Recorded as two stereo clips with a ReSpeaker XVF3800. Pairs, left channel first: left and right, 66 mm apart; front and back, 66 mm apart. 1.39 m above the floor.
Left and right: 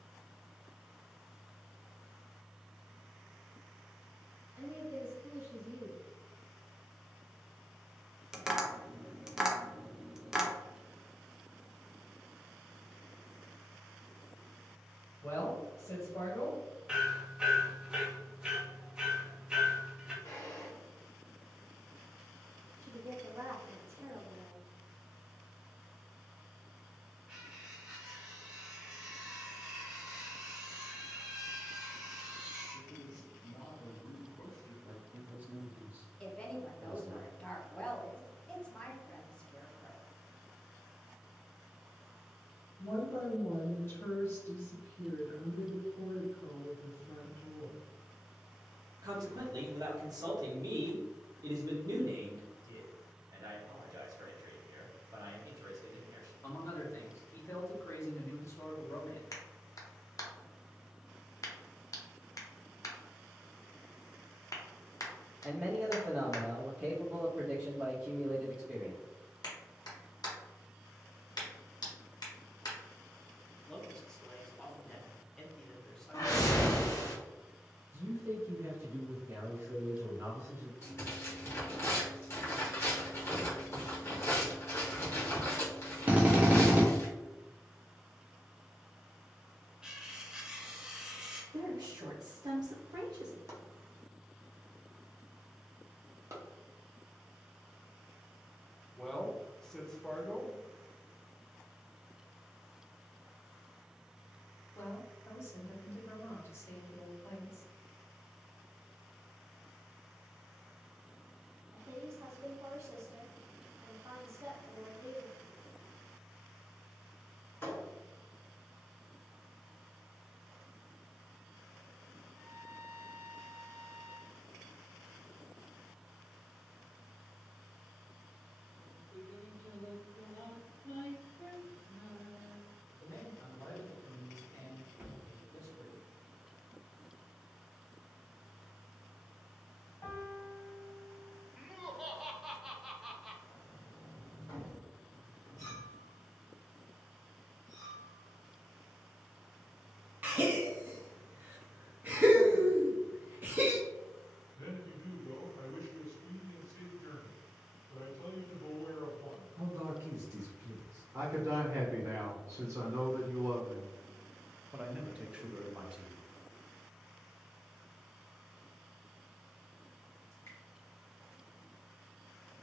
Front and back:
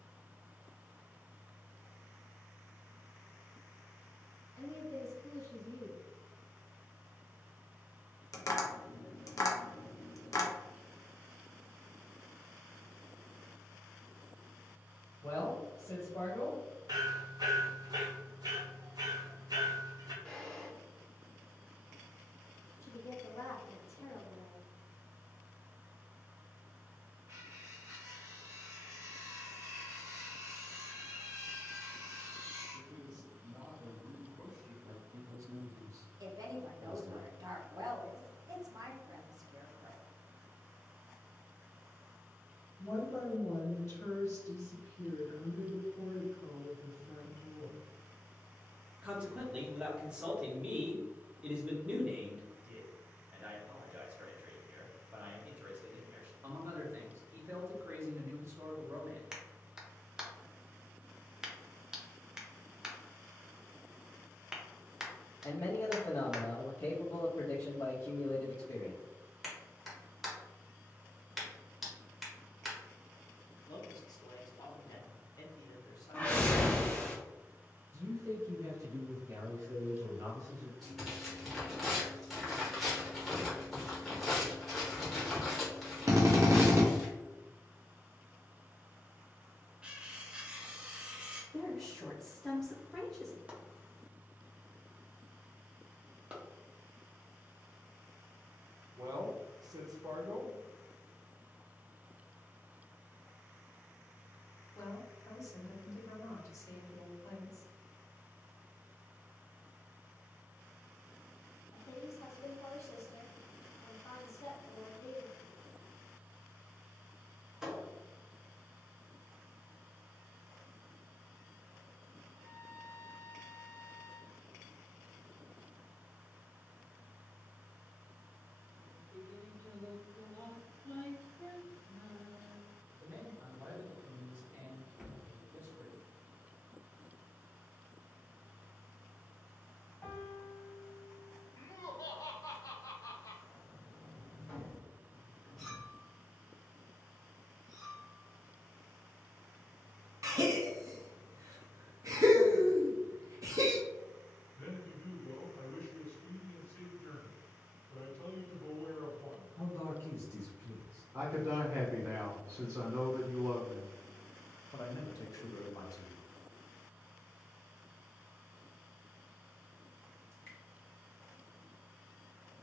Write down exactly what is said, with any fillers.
Any of the species you? Well, said Spargo. She began to laugh in a terrible way. It is not a real question like people's noses. If anyone knows where a dark well is, it's my friend the Scarecrow. One by one, the tourists disappeared under the portico of the front door. Consequently, without consulting me, it has been new named Did. And I apologize for entering here, but I am interested in Hershey. Among other things, he fell to praising a new historical romance. And many other phenomena were capable of prediction by accumulated experience. Locust slaves often had emptied of their sight. Do you think you have to do with galleyslaves or novices? Or there are short stumps of branches. Well, said Spargo. Well, I was sent up into Vermont to stay at the old place. A Thayer's husband for her sister, and a fine step for Lord Haven. Beginning to look a lot like Christmas. The men unlighted the furnace and whispered. Men you do go. I wish you a speedy and safe journey. But I tell you to beware of one. How dark is this place? I could die happy now, since I know that you love me. But I never take sugar in my tea.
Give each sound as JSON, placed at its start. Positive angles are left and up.
{"t": 4.6, "sound": "a woman speaking", "azimuth_deg": -30, "distance_m": 1.3}
{"t": 8.3, "sound": "tapping", "azimuth_deg": -10, "distance_m": 0.5}
{"t": 15.2, "sound": "a man speaking", "azimuth_deg": 45, "distance_m": 1.3}
{"t": 16.9, "sound": "hammering", "azimuth_deg": -165, "distance_m": 0.5}
{"t": 20.2, "sound": "a drawer", "azimuth_deg": 75, "distance_m": 1.0}
{"t": 22.8, "sound": "a woman speaking", "azimuth_deg": -40, "distance_m": 0.7}
{"t": 27.3, "sound": "cutlery clinking", "azimuth_deg": -165, "distance_m": 0.9}
{"t": 32.7, "sound": "a man speaking", "azimuth_deg": 110, "distance_m": 0.7}
{"t": 34.8, "sound": "a man speaking", "azimuth_deg": -150, "distance_m": 0.6}
{"t": 36.2, "sound": "a woman speaking", "azimuth_deg": 165, "distance_m": 0.7}
{"t": 42.8, "sound": "a woman speaking", "azimuth_deg": 35, "distance_m": 1.3}
{"t": 49.0, "sound": "a man speaking", "azimuth_deg": -105, "distance_m": 0.7}
{"t": 52.6, "sound": "a man speaking", "azimuth_deg": -115, "distance_m": 1.0}
{"t": 56.4, "sound": "a man speaking", "azimuth_deg": 135, "distance_m": 0.9}
{"t": 59.3, "sound": "a clap", "azimuth_deg": 100, "distance_m": 0.6}
{"t": 65.4, "sound": "a man speaking", "azimuth_deg": -25, "distance_m": 0.6}
{"t": 69.4, "sound": "a clap", "azimuth_deg": 95, "distance_m": 1.0}
{"t": 73.7, "sound": "a man speaking", "azimuth_deg": 10, "distance_m": 0.9}
{"t": 76.1, "sound": "a whoosh", "azimuth_deg": 65, "distance_m": 0.9}
{"t": 77.9, "sound": "a man speaking", "azimuth_deg": -140, "distance_m": 1.1}
{"t": 80.8, "sound": "tearing paper", "azimuth_deg": 85, "distance_m": 1.3}
{"t": 86.1, "sound": "a drill", "azimuth_deg": -150, "distance_m": 0.6}
{"t": 89.8, "sound": "cutlery clinking", "azimuth_deg": -150, "distance_m": 0.6}
{"t": 91.5, "sound": "a woman speaking", "azimuth_deg": -85, "distance_m": 0.6}
{"t": 93.5, "sound": "chopping", "azimuth_deg": -115, "distance_m": 0.7}
{"t": 99.0, "sound": "a man speaking", "azimuth_deg": 170, "distance_m": 0.8}
{"t": 104.8, "sound": "a woman speaking", "azimuth_deg": 35, "distance_m": 0.9}
{"t": 111.7, "sound": "a woman speaking", "azimuth_deg": -40, "distance_m": 0.9}
{"t": 117.6, "sound": "a thud", "azimuth_deg": 105, "distance_m": 0.9}
{"t": 122.3, "sound": "a trumpet", "azimuth_deg": -40, "distance_m": 0.9}
{"t": 128.8, "sound": "singing", "azimuth_deg": 45, "distance_m": 1.4}
{"t": 132.9, "sound": "a man speaking", "azimuth_deg": 125, "distance_m": 1.1}
{"t": 135.0, "sound": "a thud", "azimuth_deg": -115, "distance_m": 1.0}
{"t": 140.0, "sound": "a piano", "azimuth_deg": 45, "distance_m": 1.8}
{"t": 141.6, "sound": "laughter", "azimuth_deg": -10, "distance_m": 0.6}
{"t": 143.5, "sound": "a sliding door", "azimuth_deg": 65, "distance_m": 1.1}
{"t": 145.6, "sound": "a clink", "azimuth_deg": 85, "distance_m": 1.2}
{"t": 150.2, "sound": "a gasp", "azimuth_deg": -150, "distance_m": 0.6}
{"t": 154.6, "sound": "a man speaking", "azimuth_deg": 60, "distance_m": 1.3}
{"t": 159.6, "sound": "a man speaking", "azimuth_deg": -45, "distance_m": 1.3}
{"t": 161.1, "sound": "a man speaking", "azimuth_deg": -135, "distance_m": 1.0}
{"t": 164.7, "sound": "a man speaking", "azimuth_deg": -15, "distance_m": 0.5}
{"t": 170.3, "sound": "dripping", "azimuth_deg": 60, "distance_m": 1.7}